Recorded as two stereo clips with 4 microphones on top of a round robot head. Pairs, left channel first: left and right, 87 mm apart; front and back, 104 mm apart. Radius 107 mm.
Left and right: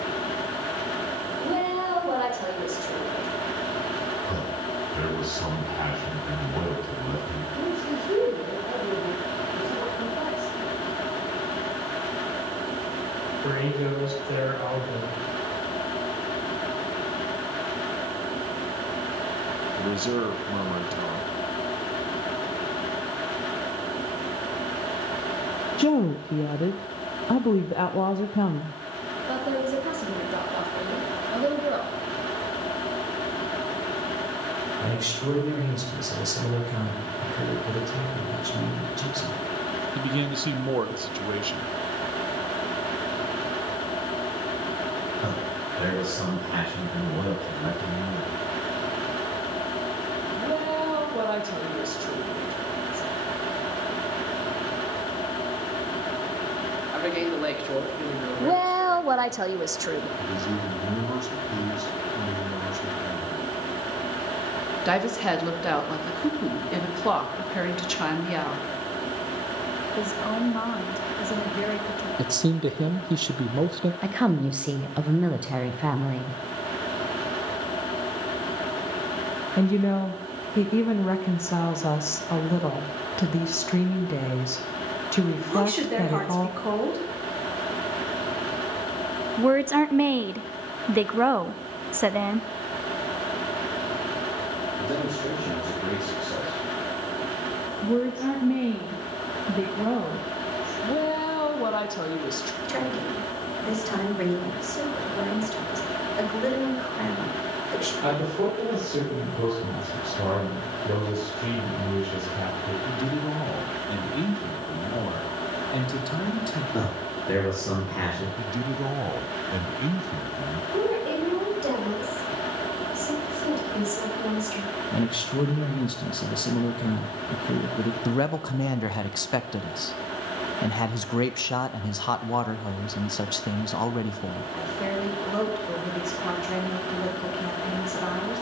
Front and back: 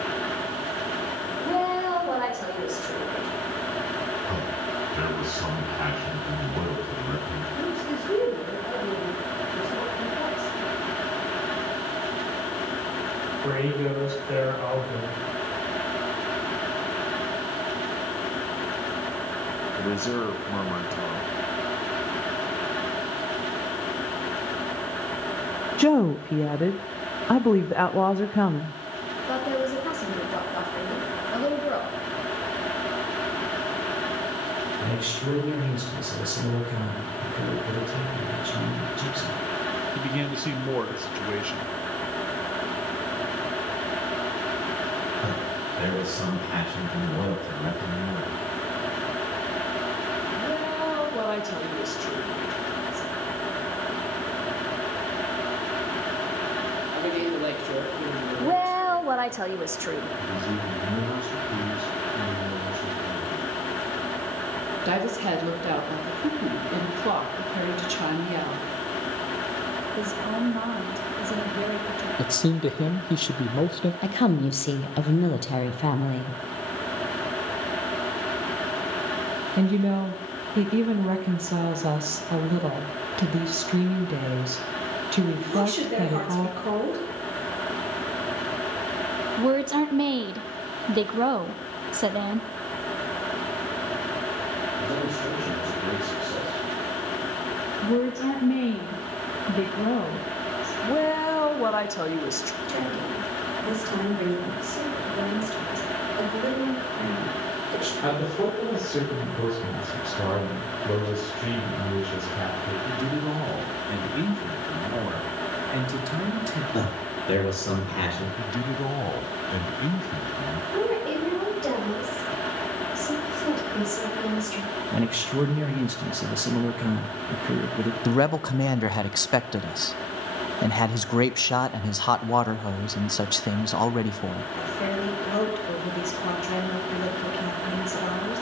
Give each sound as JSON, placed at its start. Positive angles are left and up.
{"t": 1.4, "sound": "a woman speaking", "azimuth_deg": -100, "distance_m": 4.0}
{"t": 4.3, "sound": "a man speaking", "azimuth_deg": -120, "distance_m": 9.5}
{"t": 7.5, "sound": "a man speaking", "azimuth_deg": -75, "distance_m": 3.5}
{"t": 13.4, "sound": "a man speaking", "azimuth_deg": -110, "distance_m": 5.5}
{"t": 19.8, "sound": "a man speaking", "azimuth_deg": -70, "distance_m": 1.1}
{"t": 25.8, "sound": "a woman speaking", "azimuth_deg": 70, "distance_m": 0.6}
{"t": 29.3, "sound": "a woman speaking", "azimuth_deg": -65, "distance_m": 2.0}
{"t": 34.8, "sound": "a man speaking", "azimuth_deg": -135, "distance_m": 4.5}
{"t": 40.0, "sound": "a man speaking", "azimuth_deg": -105, "distance_m": 0.9}
{"t": 45.2, "sound": "a man speaking", "azimuth_deg": -110, "distance_m": 7.5}
{"t": 50.4, "sound": "a woman speaking", "azimuth_deg": -95, "distance_m": 1.8}
{"t": 56.9, "sound": "a man speaking", "azimuth_deg": -165, "distance_m": 2.5}
{"t": 58.4, "sound": "a woman speaking", "azimuth_deg": -120, "distance_m": 0.8}
{"t": 60.2, "sound": "a man speaking", "azimuth_deg": -135, "distance_m": 2.5}
{"t": 64.8, "sound": "a woman speaking", "azimuth_deg": -175, "distance_m": 2.5}
{"t": 70.0, "sound": "a woman speaking", "azimuth_deg": 155, "distance_m": 2.0}
{"t": 72.2, "sound": "a man speaking", "azimuth_deg": -50, "distance_m": 0.5}
{"t": 74.0, "sound": "a woman speaking", "azimuth_deg": -15, "distance_m": 0.9}
{"t": 79.6, "sound": "a woman speaking", "azimuth_deg": 150, "distance_m": 1.1}
{"t": 85.5, "sound": "a woman speaking", "azimuth_deg": -160, "distance_m": 3.0}
{"t": 89.4, "sound": "a woman speaking", "azimuth_deg": -150, "distance_m": 0.8}
{"t": 94.8, "sound": "a man speaking", "azimuth_deg": -130, "distance_m": 3.5}
{"t": 97.8, "sound": "a woman speaking", "azimuth_deg": -15, "distance_m": 1.2}
{"t": 100.8, "sound": "a woman speaking", "azimuth_deg": 60, "distance_m": 1.4}
{"t": 102.6, "sound": "a woman speaking", "azimuth_deg": 175, "distance_m": 4.0}
{"t": 108.0, "sound": "a man speaking", "azimuth_deg": -80, "distance_m": 4.0}
{"t": 112.8, "sound": "a man speaking", "azimuth_deg": 125, "distance_m": 1.6}
{"t": 116.7, "sound": "a man speaking", "azimuth_deg": 30, "distance_m": 3.0}
{"t": 118.4, "sound": "a man speaking", "azimuth_deg": -50, "distance_m": 0.8}
{"t": 120.7, "sound": "a woman speaking", "azimuth_deg": -85, "distance_m": 5.0}
{"t": 124.9, "sound": "a man speaking", "azimuth_deg": 110, "distance_m": 1.1}
{"t": 128.1, "sound": "a man speaking", "azimuth_deg": 50, "distance_m": 0.5}
{"t": 134.5, "sound": "a woman speaking", "azimuth_deg": -5, "distance_m": 2.0}